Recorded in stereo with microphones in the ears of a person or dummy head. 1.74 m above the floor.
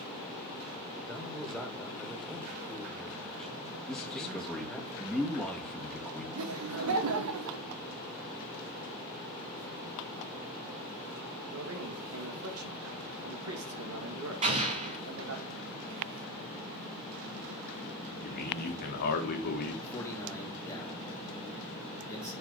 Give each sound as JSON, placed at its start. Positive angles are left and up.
{"t": 1.1, "sound": "a man speaking", "side_deg": 5, "distance_m": 2.5}
{"t": 3.9, "sound": "a man speaking", "side_deg": 5, "distance_m": 2.0}
{"t": 6.3, "sound": "laughter", "side_deg": -80, "distance_m": 1.7}
{"t": 11.5, "sound": "a man speaking", "side_deg": -90, "distance_m": 3.0}
{"t": 14.4, "sound": "an explosion", "side_deg": -35, "distance_m": 2.5}
{"t": 18.2, "sound": "a man speaking", "side_deg": 55, "distance_m": 2.5}
{"t": 19.8, "sound": "a man speaking", "side_deg": 15, "distance_m": 4.0}